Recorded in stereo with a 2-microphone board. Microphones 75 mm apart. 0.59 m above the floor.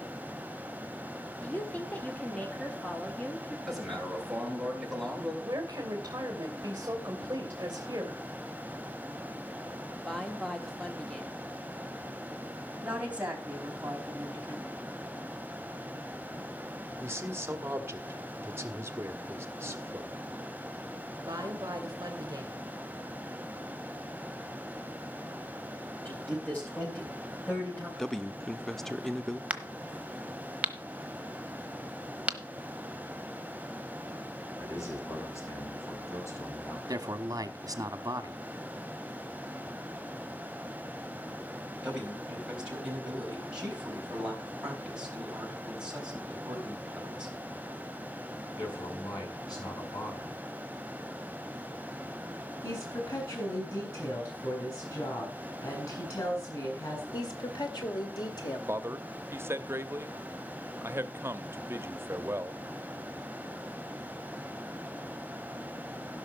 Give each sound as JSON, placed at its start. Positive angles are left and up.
{"t": 1.4, "sound": "a woman speaking", "side_deg": 20, "distance_m": 1.6}
{"t": 3.7, "sound": "a man speaking", "side_deg": 5, "distance_m": 5.5}
{"t": 5.4, "sound": "a woman speaking", "side_deg": -40, "distance_m": 2.5}
{"t": 10.0, "sound": "a woman speaking", "side_deg": 5, "distance_m": 1.3}
{"t": 12.8, "sound": "a woman speaking", "side_deg": -20, "distance_m": 3.0}
{"t": 17.0, "sound": "a man speaking", "side_deg": -35, "distance_m": 1.3}
{"t": 21.2, "sound": "a woman speaking", "side_deg": -55, "distance_m": 3.0}
{"t": 26.1, "sound": "a man speaking", "side_deg": 15, "distance_m": 4.5}
{"t": 28.0, "sound": "a man speaking", "side_deg": 5, "distance_m": 0.6}
{"t": 29.5, "sound": "a crack", "side_deg": -15, "distance_m": 0.9}
{"t": 34.6, "sound": "a man speaking", "side_deg": 40, "distance_m": 5.0}
{"t": 36.9, "sound": "a man speaking", "side_deg": -55, "distance_m": 1.0}
{"t": 41.8, "sound": "a man speaking", "side_deg": -10, "distance_m": 4.0}
{"t": 48.6, "sound": "a man speaking", "side_deg": 65, "distance_m": 5.5}
{"t": 52.6, "sound": "a woman speaking", "side_deg": 60, "distance_m": 7.0}
{"t": 57.1, "sound": "a woman speaking", "side_deg": 65, "distance_m": 1.8}
{"t": 58.7, "sound": "a man speaking", "side_deg": -35, "distance_m": 0.7}